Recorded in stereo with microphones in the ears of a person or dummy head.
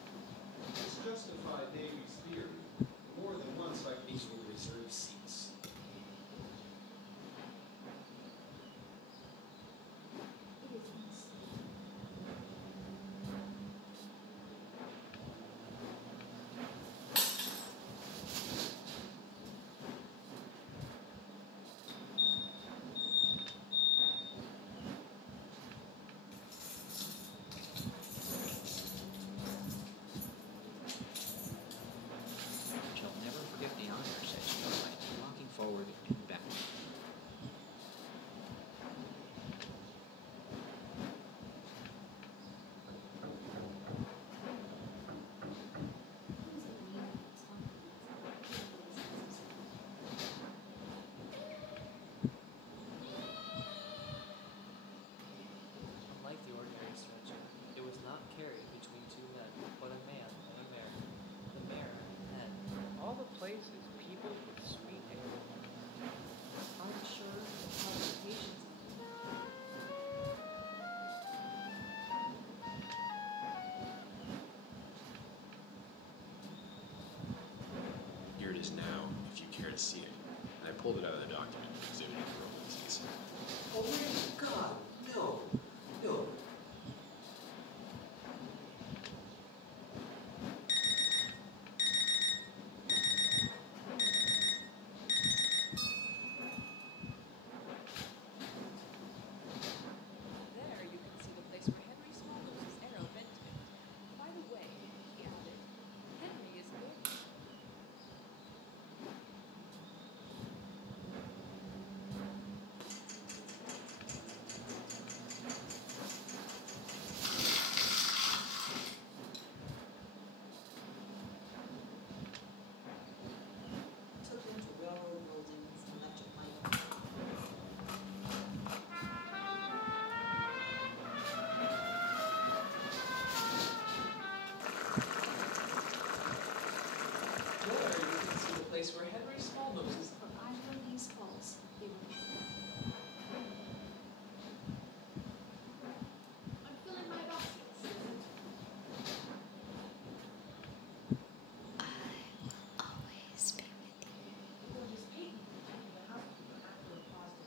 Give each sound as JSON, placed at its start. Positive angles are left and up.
{"t": 0.8, "sound": "a man speaking", "side_deg": 75, "distance_m": 2.5}
{"t": 4.1, "sound": "a man speaking", "side_deg": 50, "distance_m": 4.5}
{"t": 5.6, "sound": "a thud", "side_deg": 65, "distance_m": 3.0}
{"t": 10.6, "sound": "a woman speaking", "side_deg": 60, "distance_m": 2.0}
{"t": 17.1, "sound": "breaking glass", "side_deg": 0, "distance_m": 1.5}
{"t": 21.9, "sound": "a fire alarm", "side_deg": 25, "distance_m": 2.5}
{"t": 26.3, "sound": "keys jangling", "side_deg": 55, "distance_m": 6.5}
{"t": 32.9, "sound": "a man speaking", "side_deg": 60, "distance_m": 1.3}
{"t": 36.5, "sound": "a gunshot", "side_deg": 50, "distance_m": 7.0}
{"t": 42.9, "sound": "hammering", "side_deg": -55, "distance_m": 1.8}
{"t": 46.4, "sound": "a woman speaking", "side_deg": 35, "distance_m": 6.5}
{"t": 51.3, "sound": "singing", "side_deg": 50, "distance_m": 1.2}
{"t": 56.1, "sound": "a man speaking", "side_deg": 35, "distance_m": 1.6}
{"t": 63.0, "sound": "a man speaking", "side_deg": -10, "distance_m": 1.0}
{"t": 66.8, "sound": "a woman speaking", "side_deg": -30, "distance_m": 0.9}
{"t": 69.0, "sound": "a flute", "side_deg": 25, "distance_m": 0.6}
{"t": 78.4, "sound": "a man speaking", "side_deg": 80, "distance_m": 1.5}
{"t": 83.7, "sound": "a man speaking", "side_deg": 55, "distance_m": 4.5}
{"t": 90.7, "sound": "an alarm", "side_deg": 55, "distance_m": 4.0}
{"t": 95.8, "sound": "a bell", "side_deg": 25, "distance_m": 2.5}
{"t": 100.5, "sound": "a woman speaking", "side_deg": 50, "distance_m": 1.1}
{"t": 107.0, "sound": "a clap", "side_deg": -55, "distance_m": 1.1}
{"t": 112.8, "sound": "ticking", "side_deg": 40, "distance_m": 2.0}
{"t": 117.2, "sound": "crumpling", "side_deg": 50, "distance_m": 4.5}
{"t": 119.3, "sound": "a dropped coin", "side_deg": 80, "distance_m": 5.0}
{"t": 124.1, "sound": "a woman speaking", "side_deg": 80, "distance_m": 4.0}
{"t": 126.6, "sound": "scissors", "side_deg": 45, "distance_m": 0.9}
{"t": 128.9, "sound": "a trumpet", "side_deg": 65, "distance_m": 6.5}
{"t": 134.6, "sound": "boiling", "side_deg": 50, "distance_m": 0.8}
{"t": 137.6, "sound": "a woman speaking", "side_deg": 75, "distance_m": 5.0}
{"t": 140.2, "sound": "a woman speaking", "side_deg": 40, "distance_m": 3.0}
{"t": 142.1, "sound": "a violin", "side_deg": 65, "distance_m": 5.5}
{"t": 146.6, "sound": "a woman speaking", "side_deg": 20, "distance_m": 2.5}
{"t": 151.8, "sound": "whispering", "side_deg": 50, "distance_m": 1.2}
{"t": 154.7, "sound": "a woman speaking", "side_deg": 30, "distance_m": 6.0}